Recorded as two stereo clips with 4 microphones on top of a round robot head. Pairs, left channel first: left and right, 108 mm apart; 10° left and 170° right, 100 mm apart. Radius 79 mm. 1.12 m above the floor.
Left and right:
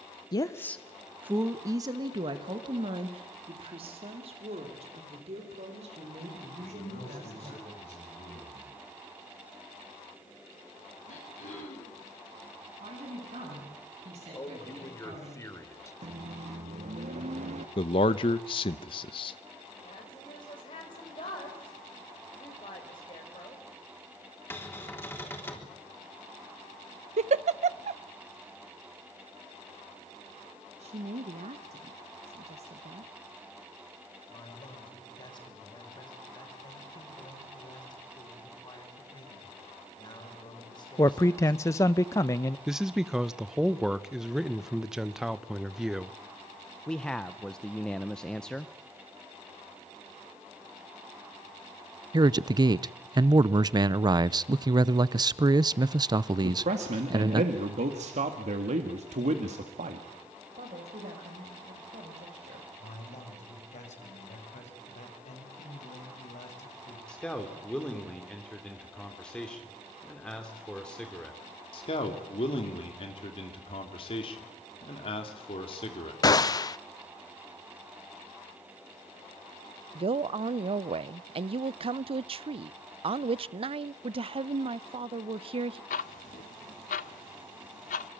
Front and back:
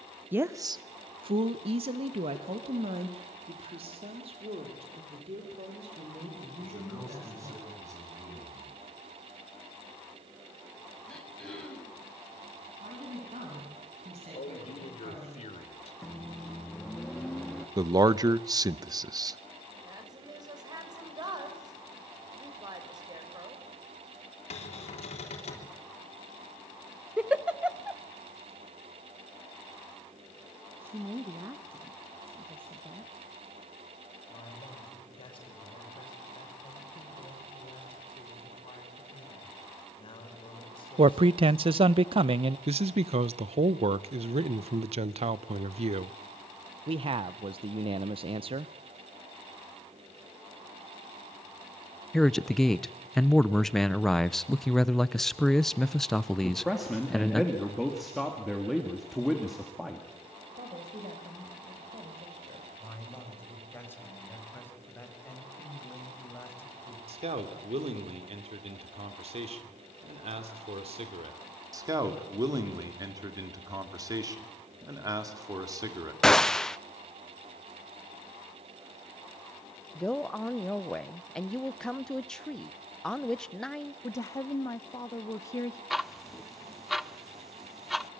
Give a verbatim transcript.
Yes, full easily do I call to mind the precise words of the dear promise we made a vision of Most that night. deserving agreement. Let go. Finally done, he said Oh, you and your proudly. theory. The larger synthesis. Handsome is as handsome does, replied the Scarecrow. She may be acting, suggested Beth. Uh, no, Gatsby, remembers that anything beyond elastic fluid requires agreement. Now you're with the Or Scarecrow. pretense is unbecoming and This is because the whole work is written from the Gentile point of view. We have, was the unanimous answer. Carriage at the gate, and Mortimer's man arrives, looking rather like a spurious Mephistopheles. Pressman and, and an editor both stopped their labors to witness a fight. Father threw back her head with a clever gesture. I acknowledge with Gatsby and are present for that enkindling elastic fluid. Scout willingly entered into conversation and asked for a cigarette. Scout willingly entered into conversation and asked for a cigarette. Go on your way, and you will come to a tree, on which nine... Would to heaven my father were here.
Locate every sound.
0.3 s a woman speaking: 125° left, 0.9 m; by 7.6 s 125° right, 7 m
6.6 s a man speaking: 130° left, 10 m
11.1 s throat clearing: 95° left, 7.5 m
12.8 s a woman speaking: 130° right, 9.5 m
14.3 s a man speaking: 25° left, 3.5 m
16.0 s a microwave: 75° right, 1.5 m
17.8 s a man speaking: 140° left, 0.8 m
19.9 s a woman speaking: 140° left, 5 m
24.5 s a cupboard door: 20° left, 4.5 m
27.2 s a giggle: 90° right, 0.7 m
30.8 s a woman speaking: 100° right, 1.5 m
34.3 s a man speaking: 45° left, 6 m
41.0 s a man speaking: 160° left, 0.6 m
42.7 s a man speaking: 175° right, 0.7 m
46.9 s a man speaking: 175° left, 0.6 m
52.1 s a man speaking: 75° right, 0.6 m
56.4 s a man speaking: 80° right, 2.0 m
60.6 s a woman speaking: 125° right, 5.5 m
62.8 s a man speaking: 80° left, 6 m
67.1 s a man speaking: 175° left, 3 m
71.7 s a man speaking: 135° left, 3 m
76.2 s a gunshot: 95° left, 0.7 m
80.0 s a man speaking: 70° right, 0.5 m
84.0 s a woman speaking: 55° right, 0.7 m
85.9 s ticking: 105° left, 0.6 m